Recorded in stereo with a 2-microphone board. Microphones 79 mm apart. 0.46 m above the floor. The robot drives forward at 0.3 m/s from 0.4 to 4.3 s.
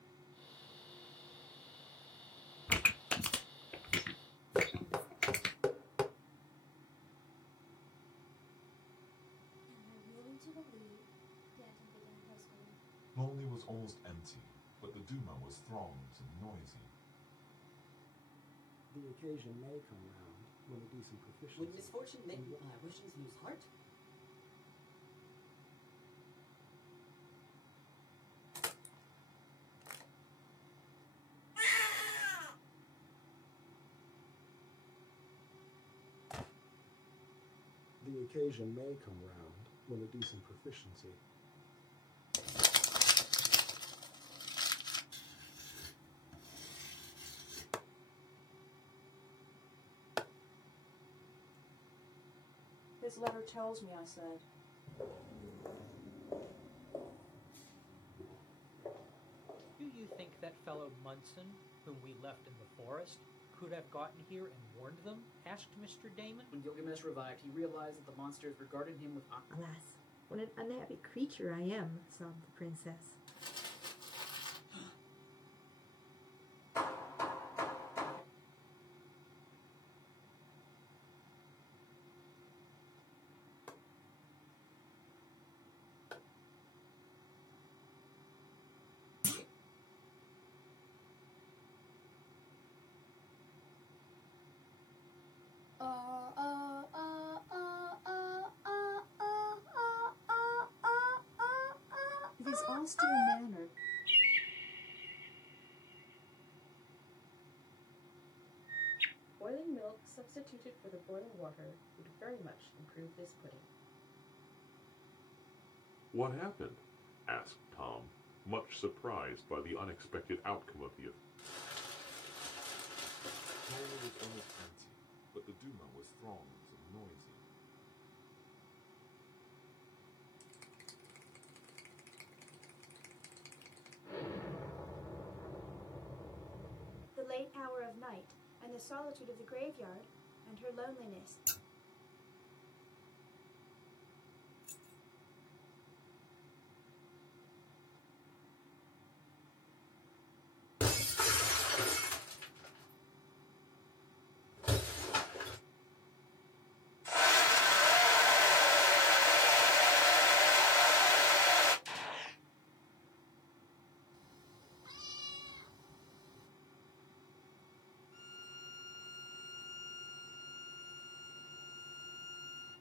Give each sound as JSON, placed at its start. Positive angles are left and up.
{"t": 2.7, "sound": "a pop", "side_deg": 20, "distance_m": 0.6}
{"t": 4.5, "sound": "knocking", "side_deg": -5, "distance_m": 0.9}
{"t": 9.7, "sound": "a woman speaking", "side_deg": 65, "distance_m": 3.0}
{"t": 13.2, "sound": "a man speaking", "side_deg": 40, "distance_m": 3.0}
{"t": 18.9, "sound": "a man speaking", "side_deg": -20, "distance_m": 0.9}
{"t": 21.6, "sound": "a man speaking", "side_deg": 70, "distance_m": 3.0}
{"t": 28.6, "sound": "crushing", "side_deg": -40, "distance_m": 0.9}
{"t": 31.6, "sound": "a baby crying", "side_deg": 25, "distance_m": 2.5}
{"t": 36.3, "sound": "a gunshot", "side_deg": -5, "distance_m": 0.5}
{"t": 38.0, "sound": "a man speaking", "side_deg": 5, "distance_m": 0.9}
{"t": 40.2, "sound": "a piano", "side_deg": 60, "distance_m": 0.6}
{"t": 42.3, "sound": "crumpling", "side_deg": 60, "distance_m": 0.6}
{"t": 45.1, "sound": "writing", "side_deg": 70, "distance_m": 3.0}
{"t": 47.7, "sound": "chopping", "side_deg": -5, "distance_m": 0.5}
{"t": 53.0, "sound": "a woman speaking", "side_deg": 35, "distance_m": 2.0}
{"t": 54.9, "sound": "footsteps", "side_deg": 25, "distance_m": 0.8}
{"t": 59.8, "sound": "a man speaking", "side_deg": -15, "distance_m": 0.7}
{"t": 66.5, "sound": "a man speaking", "side_deg": 15, "distance_m": 1.6}
{"t": 69.5, "sound": "a woman speaking", "side_deg": 0, "distance_m": 1.1}
{"t": 73.3, "sound": "crumpling", "side_deg": 80, "distance_m": 1.9}
{"t": 74.7, "sound": "a gasp", "side_deg": 70, "distance_m": 0.9}
{"t": 76.8, "sound": "hammering", "side_deg": 30, "distance_m": 1.4}
{"t": 83.7, "sound": "chopping", "side_deg": 20, "distance_m": 1.6}
{"t": 89.2, "sound": "a clunk", "side_deg": -25, "distance_m": 2.0}
{"t": 95.8, "sound": "singing", "side_deg": -45, "distance_m": 0.8}
{"t": 102.4, "sound": "a woman speaking", "side_deg": 35, "distance_m": 0.9}
{"t": 103.8, "sound": "a bird", "side_deg": -30, "distance_m": 0.8}
{"t": 109.4, "sound": "a woman speaking", "side_deg": 15, "distance_m": 1.2}
{"t": 116.1, "sound": "a man speaking", "side_deg": 25, "distance_m": 0.8}
{"t": 121.4, "sound": "crumpling", "side_deg": 20, "distance_m": 3.0}
{"t": 123.7, "sound": "a man speaking", "side_deg": 25, "distance_m": 0.8}
{"t": 130.4, "sound": "a finger snap", "side_deg": 30, "distance_m": 1.1}
{"t": 134.1, "sound": "an explosion", "side_deg": 40, "distance_m": 1.0}
{"t": 137.2, "sound": "a woman speaking", "side_deg": 15, "distance_m": 2.0}
{"t": 141.5, "sound": "scissors", "side_deg": -15, "distance_m": 1.1}
{"t": 144.6, "sound": "keys jangling", "side_deg": 5, "distance_m": 1.2}
{"t": 150.8, "sound": "breaking glass", "side_deg": 20, "distance_m": 3.0}
{"t": 157.1, "sound": "a scream", "side_deg": 25, "distance_m": 3.0}
{"t": 161.8, "sound": "a gunshot", "side_deg": 0, "distance_m": 0.7}
{"t": 164.1, "sound": "a cat meowing", "side_deg": -55, "distance_m": 0.7}
{"t": 168.1, "sound": "a violin", "side_deg": 40, "distance_m": 0.7}